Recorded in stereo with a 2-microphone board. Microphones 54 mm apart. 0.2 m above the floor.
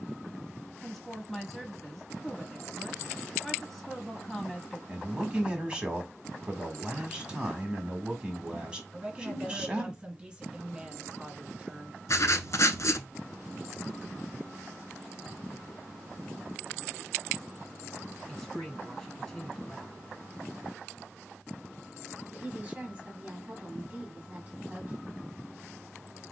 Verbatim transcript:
Henceforth my services, for what they're worth, are at the disposal of Comrades. And looking at herself for the last time in the looking glass, I reckon I better have some decent young man to cause a return. He screamed while she continued to laugh. The assurance of the unhelpful indeed was not to provoke him.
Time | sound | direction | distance
0.8 | a woman speaking | centre (ahead or behind) | 1.3 m
4.9 | a man speaking | 20° right (ahead or behind) | 1.5 m
8.9 | a woman speaking | 15° right (ahead or behind) | 2.5 m
12.1 | writing | 65° left (ahead or behind) | 0.6 m
18.3 | a man speaking | 10° left (ahead or behind) | 2.0 m
22.3 | a woman speaking | 25° right (ahead or behind) | 1.3 m